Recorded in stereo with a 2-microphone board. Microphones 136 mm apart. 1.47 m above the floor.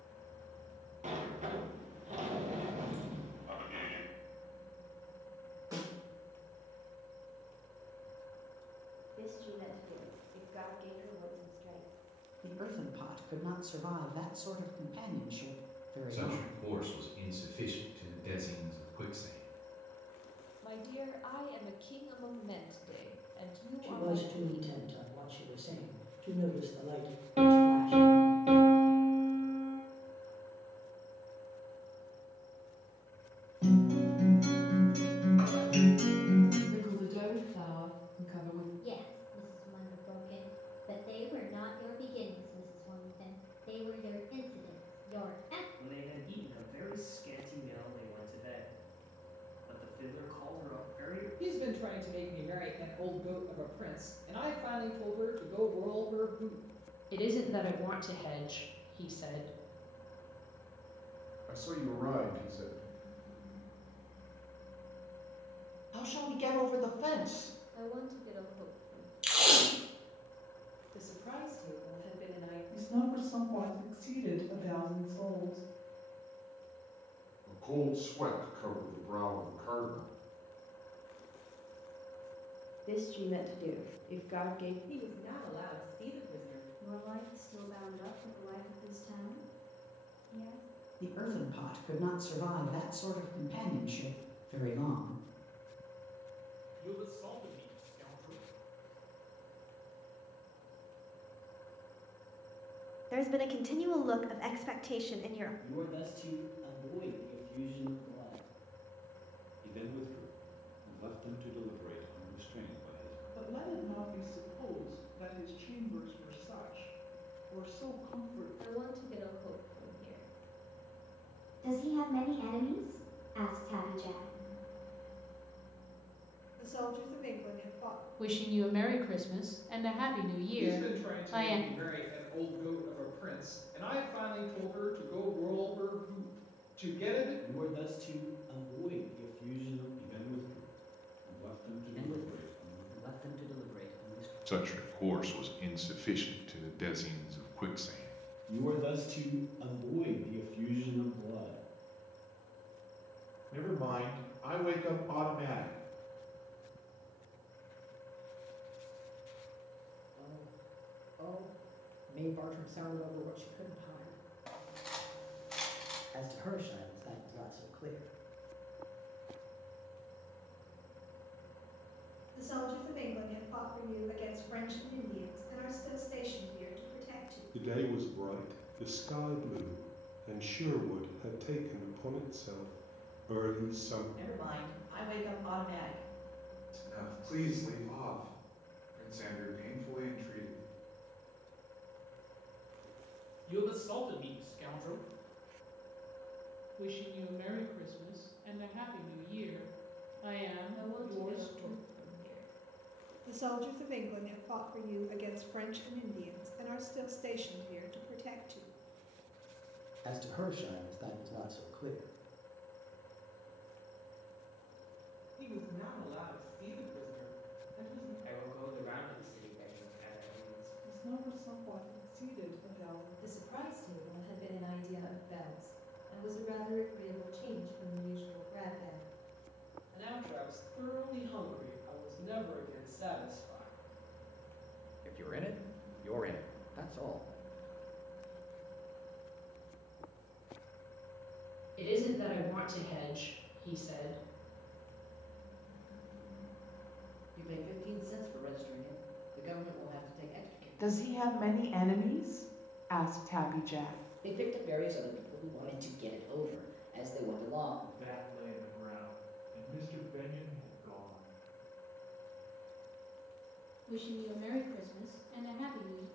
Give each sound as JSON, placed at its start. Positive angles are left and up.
{"t": 1.0, "sound": "a sliding door", "side_deg": -60, "distance_m": 0.6}
{"t": 3.5, "sound": "a man speaking", "side_deg": -70, "distance_m": 1.0}
{"t": 5.7, "sound": "a snare drum", "side_deg": -25, "distance_m": 1.6}
{"t": 9.2, "sound": "a woman speaking", "side_deg": -60, "distance_m": 1.0}
{"t": 12.4, "sound": "a woman speaking", "side_deg": -35, "distance_m": 0.6}
{"t": 16.1, "sound": "a man speaking", "side_deg": -80, "distance_m": 2.5}
{"t": 20.6, "sound": "a woman speaking", "side_deg": 35, "distance_m": 0.6}
{"t": 23.8, "sound": "a man speaking", "side_deg": -45, "distance_m": 1.2}
{"t": 27.4, "sound": "a piano", "side_deg": -55, "distance_m": 0.6}
{"t": 33.6, "sound": "a guitar", "side_deg": -55, "distance_m": 2.0}
{"t": 36.7, "sound": "a woman speaking", "side_deg": 65, "distance_m": 2.5}
{"t": 38.8, "sound": "a woman speaking", "side_deg": 50, "distance_m": 0.6}
{"t": 45.8, "sound": "a man speaking", "side_deg": -80, "distance_m": 1.9}
{"t": 51.4, "sound": "a woman speaking", "side_deg": -50, "distance_m": 0.6}
{"t": 57.1, "sound": "a woman speaking", "side_deg": 35, "distance_m": 0.7}
{"t": 61.5, "sound": "a man speaking", "side_deg": -15, "distance_m": 1.0}
{"t": 65.9, "sound": "a woman speaking", "side_deg": 55, "distance_m": 0.8}
{"t": 67.7, "sound": "a woman speaking", "side_deg": -25, "distance_m": 0.7}
{"t": 69.2, "sound": "tape being pulled", "side_deg": -5, "distance_m": 0.6}
{"t": 70.9, "sound": "a woman speaking", "side_deg": 60, "distance_m": 1.0}
{"t": 72.7, "sound": "a woman speaking", "side_deg": 75, "distance_m": 2.5}
{"t": 77.5, "sound": "a man speaking", "side_deg": 10, "distance_m": 1.5}
{"t": 82.9, "sound": "a woman speaking", "side_deg": 60, "distance_m": 0.6}
{"t": 84.9, "sound": "a woman speaking", "side_deg": 65, "distance_m": 0.5}
{"t": 86.8, "sound": "a woman speaking", "side_deg": -10, "distance_m": 1.4}
{"t": 91.0, "sound": "a woman speaking", "side_deg": 40, "distance_m": 0.9}
{"t": 96.8, "sound": "a man speaking", "side_deg": -15, "distance_m": 1.2}
{"t": 103.1, "sound": "a woman speaking", "side_deg": 0, "distance_m": 0.5}
{"t": 105.6, "sound": "a man speaking", "side_deg": 80, "distance_m": 1.2}
{"t": 109.6, "sound": "a man speaking", "side_deg": -75, "distance_m": 0.8}
{"t": 113.3, "sound": "a woman speaking", "side_deg": 50, "distance_m": 1.4}
{"t": 118.6, "sound": "a woman speaking", "side_deg": 5, "distance_m": 1.4}
{"t": 121.6, "sound": "a woman speaking", "side_deg": -25, "distance_m": 2.5}
{"t": 126.6, "sound": "a woman speaking", "side_deg": 70, "distance_m": 0.8}
{"t": 128.2, "sound": "a woman speaking", "side_deg": -5, "distance_m": 0.6}
{"t": 130.6, "sound": "a woman speaking", "side_deg": 20, "distance_m": 2.0}
{"t": 137.4, "sound": "a man speaking", "side_deg": 5, "distance_m": 0.7}
{"t": 140.0, "sound": "a man speaking", "side_deg": 85, "distance_m": 1.2}
{"t": 141.8, "sound": "a man speaking", "side_deg": 5, "distance_m": 1.1}
{"t": 144.5, "sound": "a man speaking", "side_deg": 0, "distance_m": 0.6}
{"t": 148.5, "sound": "a man speaking", "side_deg": -65, "distance_m": 0.7}
{"t": 153.5, "sound": "a man speaking", "side_deg": 5, "distance_m": 1.3}
{"t": 160.2, "sound": "a man speaking", "side_deg": -65, "distance_m": 0.7}
{"t": 164.5, "sound": "cutlery clinking", "side_deg": 5, "distance_m": 0.6}
{"t": 166.1, "sound": "a man speaking", "side_deg": -15, "distance_m": 0.9}
{"t": 172.3, "sound": "a woman speaking", "side_deg": 50, "distance_m": 2.0}
{"t": 177.5, "sound": "a man speaking", "side_deg": -55, "distance_m": 0.5}
{"t": 184.2, "sound": "a man speaking", "side_deg": -85, "distance_m": 1.9}
{"t": 186.7, "sound": "a man speaking", "side_deg": 10, "distance_m": 2.0}
{"t": 193.5, "sound": "a man speaking", "side_deg": 90, "distance_m": 1.3}
{"t": 196.8, "sound": "a woman speaking", "side_deg": -75, "distance_m": 0.7}
{"t": 200.7, "sound": "a woman speaking", "side_deg": -65, "distance_m": 1.0}
{"t": 203.3, "sound": "a woman speaking", "side_deg": -60, "distance_m": 0.5}
{"t": 210.0, "sound": "a man speaking", "side_deg": -35, "distance_m": 0.6}
{"t": 215.4, "sound": "a woman speaking", "side_deg": -80, "distance_m": 1.5}
{"t": 218.2, "sound": "a man speaking", "side_deg": 60, "distance_m": 1.1}
{"t": 220.8, "sound": "a woman speaking", "side_deg": -55, "distance_m": 1.6}
{"t": 223.2, "sound": "a woman speaking", "side_deg": 50, "distance_m": 1.1}
{"t": 229.9, "sound": "a man speaking", "side_deg": -85, "distance_m": 1.6}
{"t": 235.1, "sound": "a man speaking", "side_deg": 10, "distance_m": 0.5}
{"t": 241.8, "sound": "a woman speaking", "side_deg": 70, "distance_m": 2.5}
{"t": 247.4, "sound": "a man speaking", "side_deg": -60, "distance_m": 1.0}
{"t": 250.8, "sound": "a woman speaking", "side_deg": 20, "distance_m": 0.6}
{"t": 254.2, "sound": "a man speaking", "side_deg": -60, "distance_m": 0.9}
{"t": 257.8, "sound": "a man speaking", "side_deg": -55, "distance_m": 0.8}
{"t": 263.9, "sound": "a woman speaking", "side_deg": -50, "distance_m": 2.0}